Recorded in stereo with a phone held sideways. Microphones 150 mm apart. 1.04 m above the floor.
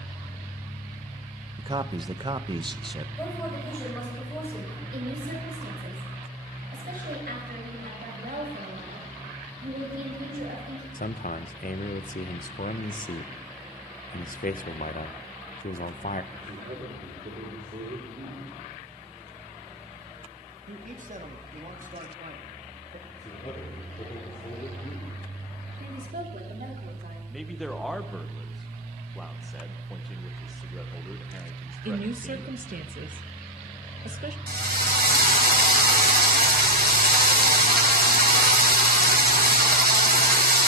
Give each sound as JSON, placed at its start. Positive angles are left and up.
{"t": 1.6, "sound": "a man speaking", "side_deg": -30, "distance_m": 0.6}
{"t": 3.2, "sound": "a woman speaking", "side_deg": 15, "distance_m": 5.5}
{"t": 4.9, "sound": "a woman speaking", "side_deg": -85, "distance_m": 5.0}
{"t": 10.9, "sound": "a man speaking", "side_deg": 60, "distance_m": 0.6}
{"t": 16.3, "sound": "a man speaking", "side_deg": -80, "distance_m": 4.0}
{"t": 20.7, "sound": "a man speaking", "side_deg": -55, "distance_m": 1.5}
{"t": 23.1, "sound": "a man speaking", "side_deg": 45, "distance_m": 6.5}
{"t": 25.8, "sound": "a woman speaking", "side_deg": -75, "distance_m": 2.5}
{"t": 27.3, "sound": "a man speaking", "side_deg": 0, "distance_m": 0.8}
{"t": 31.9, "sound": "a woman speaking", "side_deg": -60, "distance_m": 0.5}
{"t": 34.5, "sound": "a drill", "side_deg": -80, "distance_m": 3.0}